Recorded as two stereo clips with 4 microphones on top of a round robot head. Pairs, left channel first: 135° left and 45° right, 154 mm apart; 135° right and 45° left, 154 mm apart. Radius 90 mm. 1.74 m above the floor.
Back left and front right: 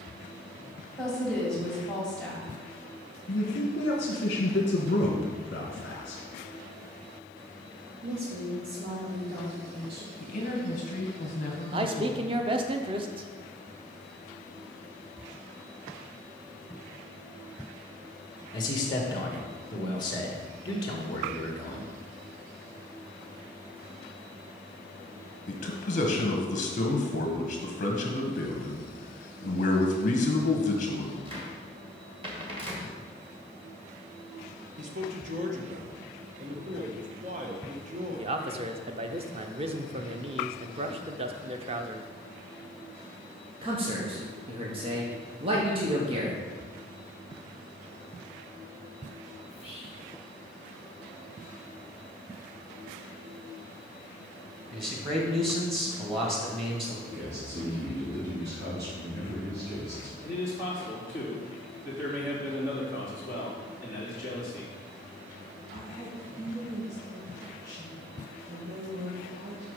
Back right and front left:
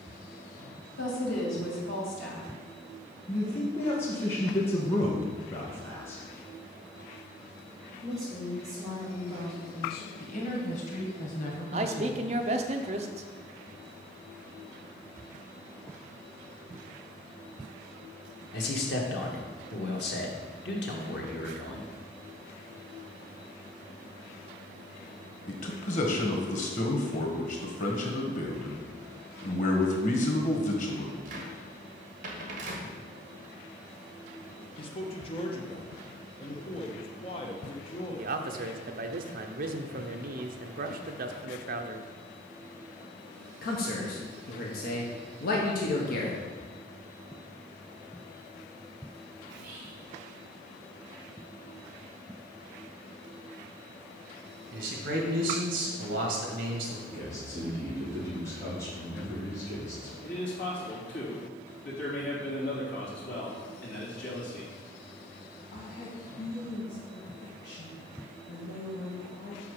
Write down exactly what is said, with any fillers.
Thus it is with Falstaff. I think we have sufficient bits of rope to grab fast. Miss Reed smiling domination. The inner history has never... I speak in your best interests. As he stepped on it, the whale said, "Do tell me where you're going." He took possession of the stone fort which the French had abandoned, and where with reasonable vigilance he spoke to George about it, and the boy was wild with joy. The officers had by this time risen from their knees and brushed the dust from their trousers. "Come, sirs," he heard say, "light me to your garret." It's a great nuisance, a loss that means the... Yes, it's indeed a religious cause from never his taste. It is possible, too, that there may have been another cause as well, and that is jealousy. I have news of affection, and no one has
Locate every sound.
1.0 s a woman speaking: 140° right, 3 m
3.3 s a man speaking: 170° left, 1.4 m
8.0 s a woman speaking: 45° right, 3.5 m
10.2 s a woman speaking: straight behind, 1.6 m
11.7 s a man speaking: 5° left, 0.6 m
18.5 s a man speaking: 160° right, 1.6 m
25.5 s a man speaking: straight behind, 1.6 m
31.2 s a cupboard door: 10° left, 1.4 m
34.8 s a man speaking: 85° right, 1.0 m
38.2 s a man speaking: 10° left, 0.8 m
43.6 s a man speaking: 105° right, 1.2 m
49.5 s whispering: 5° left, 0.6 m
54.7 s a man speaking: 10° left, 1.7 m
57.1 s a man speaking: 65° right, 4 m
60.2 s a man speaking: 120° right, 3 m
65.7 s a woman speaking: 95° right, 2 m